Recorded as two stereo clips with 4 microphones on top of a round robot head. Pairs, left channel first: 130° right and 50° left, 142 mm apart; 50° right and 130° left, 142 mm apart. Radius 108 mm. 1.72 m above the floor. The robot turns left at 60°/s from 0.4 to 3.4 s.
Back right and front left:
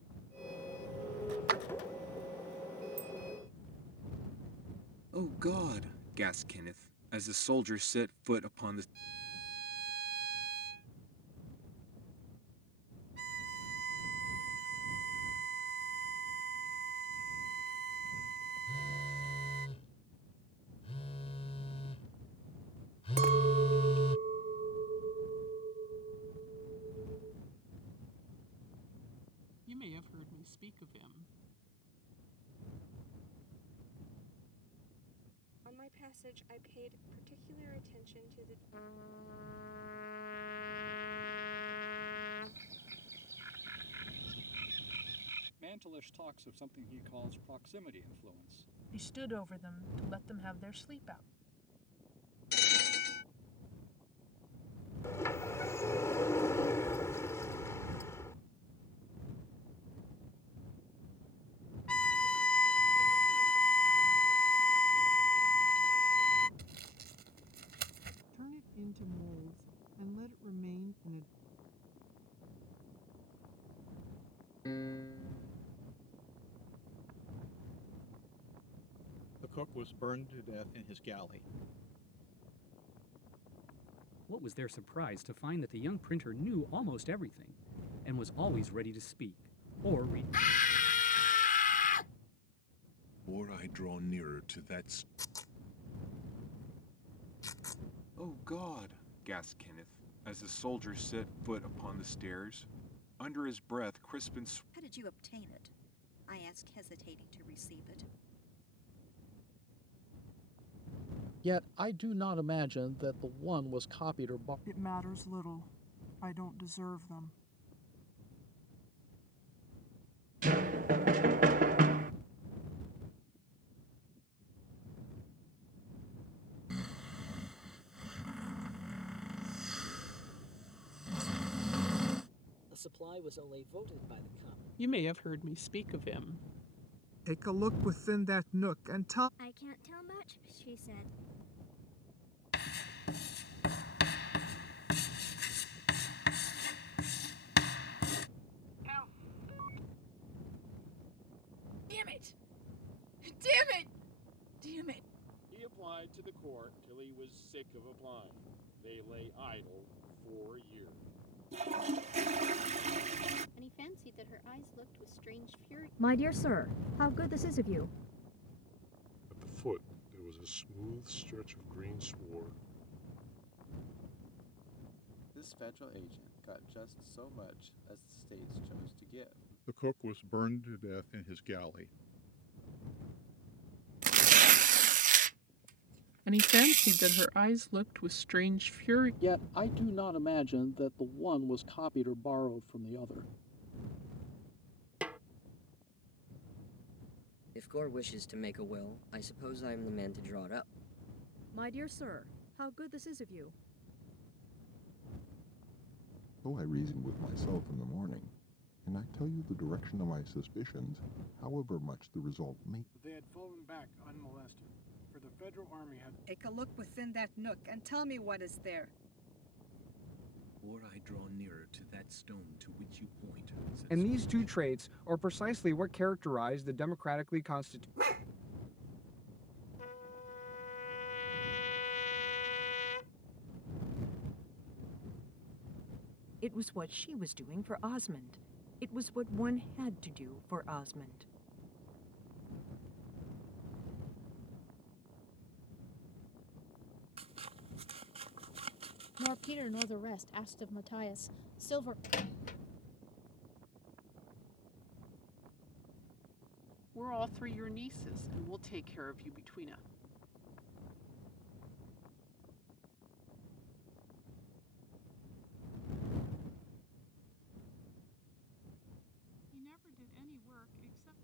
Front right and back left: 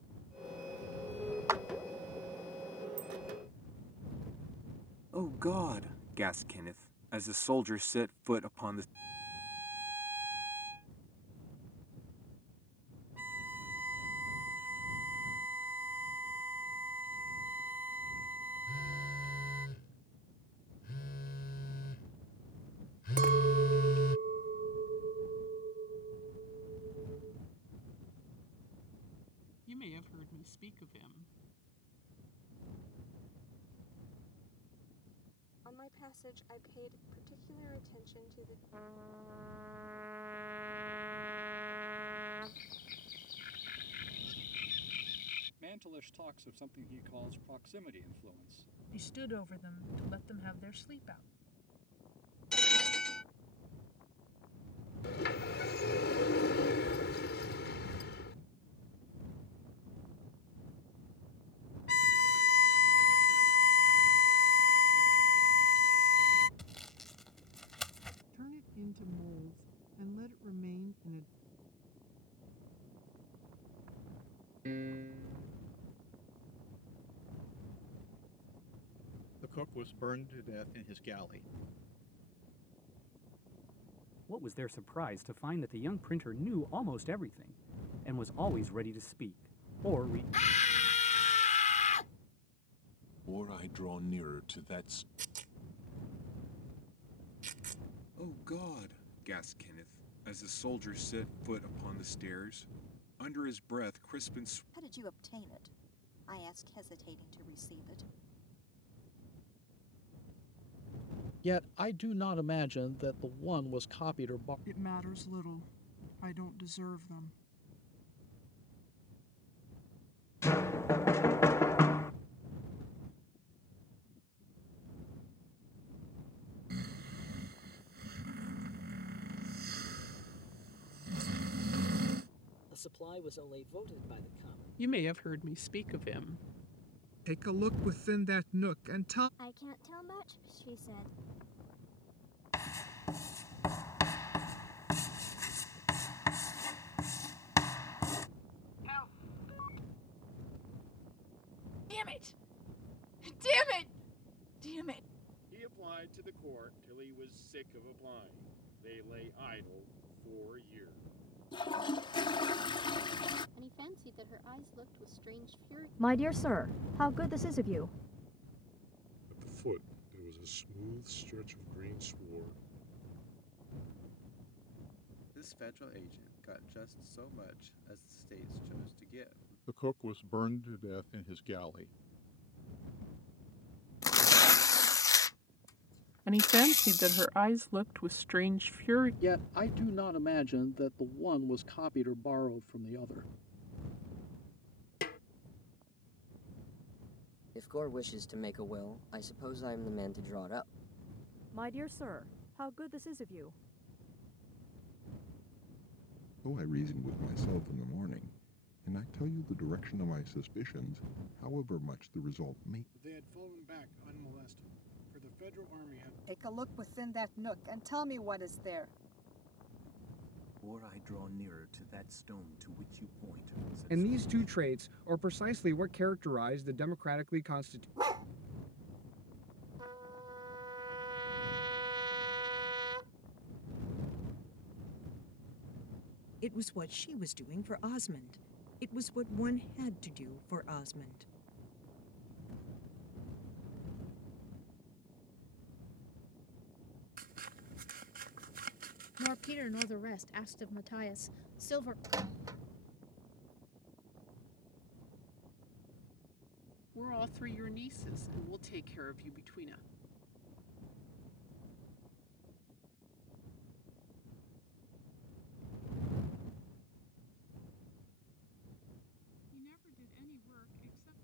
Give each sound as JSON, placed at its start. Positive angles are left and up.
{"t": 1.5, "sound": "a clap", "azimuth_deg": 60}
{"t": 3.0, "sound": "a bicycle bell", "azimuth_deg": 105}
{"t": 5.1, "sound": "a man speaking", "azimuth_deg": 55}
{"t": 8.9, "sound": "a violin", "azimuth_deg": 55}
{"t": 13.2, "sound": "a violin", "azimuth_deg": 50}
{"t": 18.7, "sound": "a phone buzzing", "azimuth_deg": -75}
{"t": 23.2, "sound": "a clink", "azimuth_deg": 95}
{"t": 29.7, "sound": "a woman speaking", "azimuth_deg": -5}
{"t": 35.6, "sound": "a woman speaking", "azimuth_deg": 15}
{"t": 38.7, "sound": "a trumpet", "azimuth_deg": -155}
{"t": 42.4, "sound": "a bird", "azimuth_deg": -20}
{"t": 45.6, "sound": "a man speaking", "azimuth_deg": 95}
{"t": 48.9, "sound": "a woman speaking", "azimuth_deg": -40}
{"t": 52.5, "sound": "a bell", "azimuth_deg": -135}
{"t": 55.0, "sound": "a sliding door", "azimuth_deg": -55}
{"t": 61.9, "sound": "a violin", "azimuth_deg": -45}
{"t": 66.6, "sound": "sawing", "azimuth_deg": 35}
{"t": 68.3, "sound": "a woman speaking", "azimuth_deg": 95}
{"t": 74.7, "sound": "a piano", "azimuth_deg": 165}
{"t": 79.4, "sound": "a man speaking", "azimuth_deg": -85}
{"t": 84.3, "sound": "a man speaking", "azimuth_deg": -125}
{"t": 90.3, "sound": "a scream", "azimuth_deg": -95}
{"t": 93.3, "sound": "a man speaking", "azimuth_deg": -105}
{"t": 95.2, "sound": "tearing paper", "azimuth_deg": 165}
{"t": 98.2, "sound": "a man speaking", "azimuth_deg": -45}
{"t": 104.7, "sound": "a woman speaking", "azimuth_deg": -115}
{"t": 111.4, "sound": "a man speaking", "azimuth_deg": -5}
{"t": 114.7, "sound": "a woman speaking", "azimuth_deg": -55}
{"t": 120.4, "sound": "knocking", "azimuth_deg": 20}
{"t": 126.7, "sound": "snoring", "azimuth_deg": 140}
{"t": 132.7, "sound": "a man speaking", "azimuth_deg": 0}
{"t": 134.8, "sound": "a woman speaking", "azimuth_deg": -80}
{"t": 137.3, "sound": "a woman speaking", "azimuth_deg": 120}
{"t": 139.4, "sound": "a woman speaking", "azimuth_deg": -115}
{"t": 142.5, "sound": "writing", "azimuth_deg": -120}
{"t": 148.8, "sound": "a man speaking", "azimuth_deg": 5}
{"t": 151.9, "sound": "a shout", "azimuth_deg": 35}
{"t": 155.5, "sound": "a man speaking", "azimuth_deg": 105}
{"t": 161.5, "sound": "a toilet flushing", "azimuth_deg": 10}
{"t": 163.6, "sound": "a woman speaking", "azimuth_deg": -170}
{"t": 166.0, "sound": "a woman speaking", "azimuth_deg": -140}
{"t": 169.3, "sound": "a man speaking", "azimuth_deg": 135}
{"t": 175.3, "sound": "a man speaking", "azimuth_deg": -70}
{"t": 179.7, "sound": "a man speaking", "azimuth_deg": -105}
{"t": 184.0, "sound": "tearing paper", "azimuth_deg": 15}
{"t": 186.3, "sound": "a woman speaking", "azimuth_deg": 55}
{"t": 189.2, "sound": "a man speaking", "azimuth_deg": -75}
{"t": 195.0, "sound": "a snare drum", "azimuth_deg": -30}
{"t": 197.6, "sound": "a man speaking", "azimuth_deg": -115}
{"t": 201.5, "sound": "a woman speaking", "azimuth_deg": 55}
{"t": 206.4, "sound": "a man speaking", "azimuth_deg": -65}
{"t": 212.9, "sound": "a man speaking", "azimuth_deg": 155}
{"t": 216.3, "sound": "a woman speaking", "azimuth_deg": 65}
{"t": 220.6, "sound": "a man speaking", "azimuth_deg": 60}
{"t": 223.9, "sound": "a man speaking", "azimuth_deg": 140}
{"t": 228.0, "sound": "a dog barking", "azimuth_deg": 65}
{"t": 229.8, "sound": "a trumpet", "azimuth_deg": -170}
{"t": 236.4, "sound": "a woman speaking", "azimuth_deg": -30}
{"t": 247.2, "sound": "scissors", "azimuth_deg": 100}
{"t": 249.2, "sound": "a woman speaking", "azimuth_deg": -75}
{"t": 252.0, "sound": "a microwave", "azimuth_deg": -165}
{"t": 256.9, "sound": "a woman speaking", "azimuth_deg": -45}
{"t": 269.5, "sound": "a woman speaking", "azimuth_deg": -35}